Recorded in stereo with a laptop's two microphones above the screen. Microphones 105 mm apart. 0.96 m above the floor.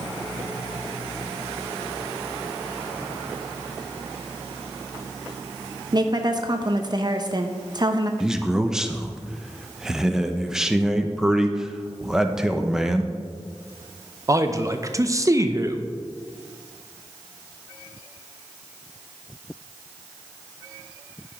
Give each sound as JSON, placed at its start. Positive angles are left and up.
{"t": 5.9, "sound": "a woman speaking", "side_deg": -40, "distance_m": 0.7}
{"t": 8.2, "sound": "a man speaking", "side_deg": -5, "distance_m": 0.8}
{"t": 14.3, "sound": "a man speaking", "side_deg": -30, "distance_m": 0.6}